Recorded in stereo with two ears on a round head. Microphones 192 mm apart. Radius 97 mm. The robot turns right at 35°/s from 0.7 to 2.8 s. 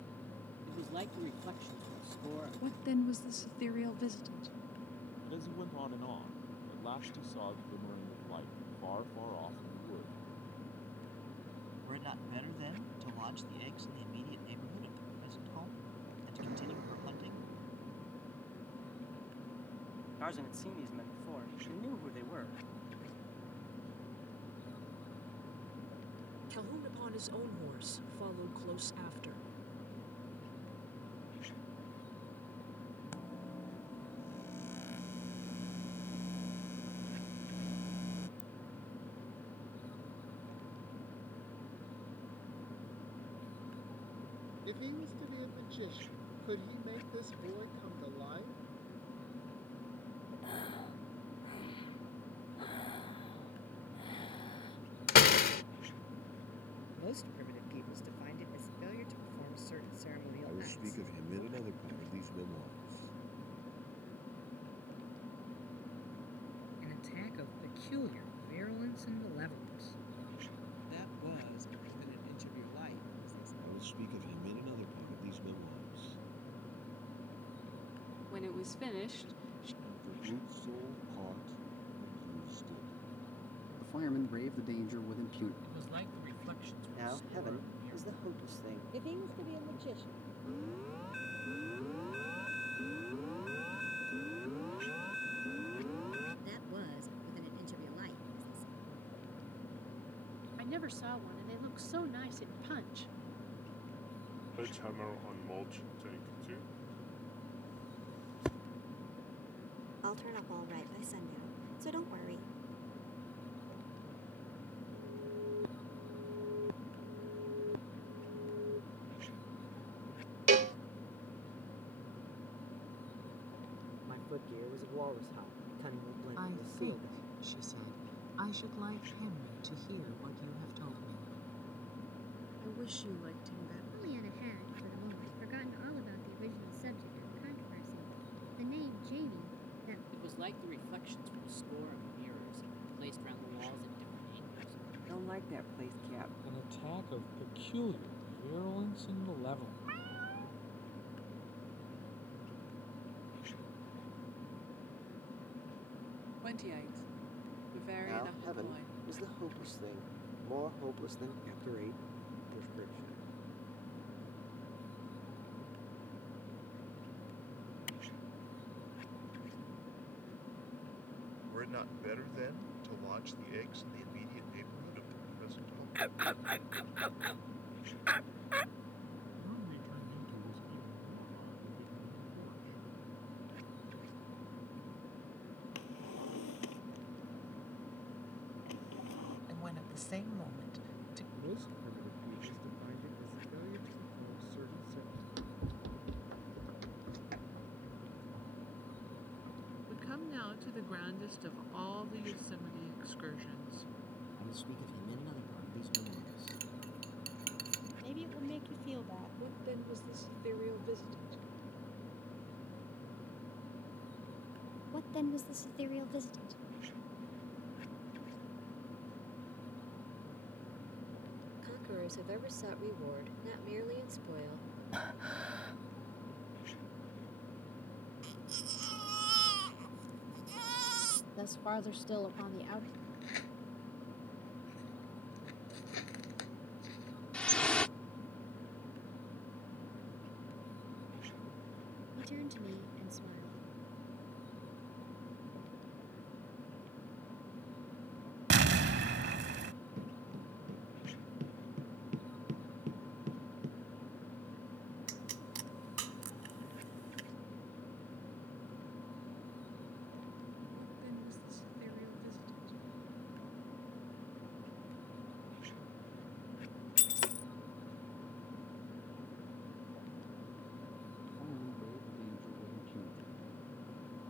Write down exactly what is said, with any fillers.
It was like the reflection of a score. What then was this ethereal visitant? But as he went on and on, at last he saw the glimmering of light far, far off in the wood. Were it not better, then, to lodge the eggs in the immediate neighborhood of the present home, and to continue her hunting? Tarzan had seen these men before. She knew who they were. Calhoun, upon his own horse, followed close after. If he was to be a magician, could he make this boy come to life? Most primitive peoples defined it as failure to perform certain ceremonial acts. I will acts. speak of him in another part of these memoirs. An attack of peculiar virulence and malevolence. That was within an inch of your life. I will speak of him in another part of these memoirs. When it was finished, the good soul caught and used it. The fireman braved the danger with impunity. It was like the reflections. Now, heaven is the hopeless thing. If he was to be a magician. That was within an inch of your life, as they say. I never saw one, and they look so nice in punch. Hammer on mulch, take two. I'll turn up all right by sundown, so don't worry. My footgear was of walrus hide, cunningly blended with seal. I think, she said, I should like Henry to hear what you have told me. I wish you liked him better. Liliana had, for the moment, forgotten all about the original subject of the controversy. The name Jamie, that... It was like the reflections from a score of mirrors placed around the walls at different angles. Don't like that place, Cap. An attack of peculiar virulence and malevolence. Twenty-eight. Bavaria now, heaven is the hopeless thing. More hopeless than after eight. Prescription. Were it not better, then, to launch the eggs in the immediate neighborhood of the present home? The room we turned into was even more odd than the porch. And when at the same moment, to most primitive peoples defined it as failure to perform certain ceremonies. We come now to the grandest of all the Yosemite excursions. I will speak of him in another part of these memoirs. Maybe it will make you feel bad. What then was this ethereal visitant? What then was this ethereal visitant? Conquerors have ever sought reward, not merely in spoil. Thus farther still upon the outer. He turned to me and smiled.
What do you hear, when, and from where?
0.7 s a man speaking: 60° right; by 2.5 s 5° left
2.6 s a woman speaking: 40° left (ahead or behind)
5.2 s a man speaking: 30° left (ahead or behind)
11.8 s a man speaking: 30° right (ahead or behind)
16.4 s an explosion: 50° right (ahead or behind)
20.2 s a man speaking: 5° left (ahead or behind)
26.5 s a woman speaking: 60° right (ahead or behind)
33.1 s a microwave: 10° left (ahead or behind)
38.4 s a ringtone: 30° left (ahead or behind)
44.6 s a woman speaking: 25° right (ahead or behind)
50.4 s a gasp: 25° left (ahead or behind)
55.1 s a door slam: 45° left (ahead or behind)
57.0 s a man speaking: 50° left (ahead or behind)
60.4 s a man speaking: 15° right (ahead or behind)
66.8 s a man speaking: 55° left (ahead or behind)
70.9 s a woman speaking: 85° left
73.6 s a man speaking: 85° right
78.3 s a woman speaking: centre (ahead or behind)
79.8 s a man speaking: 20° right (ahead or behind)
83.8 s a man speaking: 20° left (ahead or behind)
85.6 s a man speaking: 70° right (ahead or behind)
87.0 s a man speaking: 35° right (ahead or behind)
88.9 s a woman speaking: 30° right (ahead or behind)
90.5 s an alarm: centre (ahead or behind)
96.5 s a woman speaking: 45° right (ahead or behind)
100.6 s a woman speaking: 50° right (ahead or behind)
104.6 s hammering: 5° right (ahead or behind)
110.0 s a woman speaking: 40° right (ahead or behind)
114.9 s an alarm: 70° right (ahead or behind)
120.5 s a cowbell: 35° right (ahead or behind)
124.1 s a man speaking: 25° right (ahead or behind)
126.4 s a woman speaking: 20° right (ahead or behind)
132.6 s a woman speaking: 5° right (ahead or behind)
133.9 s a woman speaking: 50° right (ahead or behind)
140.1 s a man speaking: 40° right (ahead or behind)
145.1 s a woman speaking: 10° right (ahead or behind)
146.4 s a man speaking: 25° left (ahead or behind)
149.8 s a cat meowing: 75° right (ahead or behind)
156.4 s a woman speaking: 45° right (ahead or behind)
158.1 s a man speaking: 25° right (ahead or behind)
161.4 s a man speaking: 45° right (ahead or behind)
167.9 s a clap: 40° left (ahead or behind)
171.5 s a man speaking: 55° right (ahead or behind)
175.9 s a dog barking: 5° right (ahead or behind)
179.4 s a man speaking: 75° right (ahead or behind)
185.8 s a drawer: 75° left (ahead or behind)
189.5 s a woman speaking: centre (ahead or behind)
191.4 s a man speaking: 50° right (ahead or behind)
195.1 s running footsteps: 55° right (ahead or behind); by 199.7 s 20° right (ahead or behind)
199.9 s a woman speaking: 5° right (ahead or behind)
204.4 s a man speaking: 20° left (ahead or behind)
205.9 s a clink: 45° right (ahead or behind)
208.0 s a woman speaking: centre (ahead or behind)
209.4 s a woman speaking: 45° right (ahead or behind)
214.9 s a woman speaking: 25° left (ahead or behind)
221.6 s a woman speaking: 40° right (ahead or behind)
224.9 s breathing: 5° right (ahead or behind)
228.2 s a baby crying: 80° right
231.4 s a woman speaking: 20° left (ahead or behind)
232.9 s tearing paper: 60° left (ahead or behind)
237.3 s dripping: 5° left (ahead or behind)
242.2 s a woman speaking: 30° right (ahead or behind)
248.5 s an explosion: 50° right (ahead or behind)
250.0 s footsteps: 35° right (ahead or behind)
255.1 s a pop: 70° right (ahead or behind)
260.8 s a woman speaking: 65° right (ahead or behind)
267.0 s breaking glass: 35° left (ahead or behind)
271.3 s a man speaking: 5° left (ahead or behind)